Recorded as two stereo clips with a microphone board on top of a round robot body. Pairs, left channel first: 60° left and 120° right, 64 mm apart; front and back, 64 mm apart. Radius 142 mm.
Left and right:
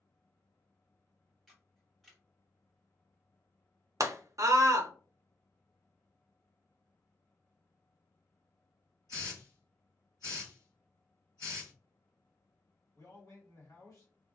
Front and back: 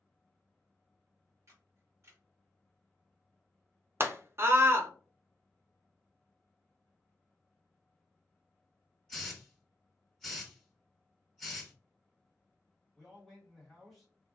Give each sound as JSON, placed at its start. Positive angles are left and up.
{"t": 1.5, "sound": "a camera shutter", "azimuth_deg": 150, "distance_m": 1.2}
{"t": 4.0, "sound": "a scream", "azimuth_deg": -135, "distance_m": 0.6}
{"t": 9.1, "sound": "a hiss", "azimuth_deg": 85, "distance_m": 1.7}
{"t": 12.9, "sound": "a man speaking", "azimuth_deg": 90, "distance_m": 1.5}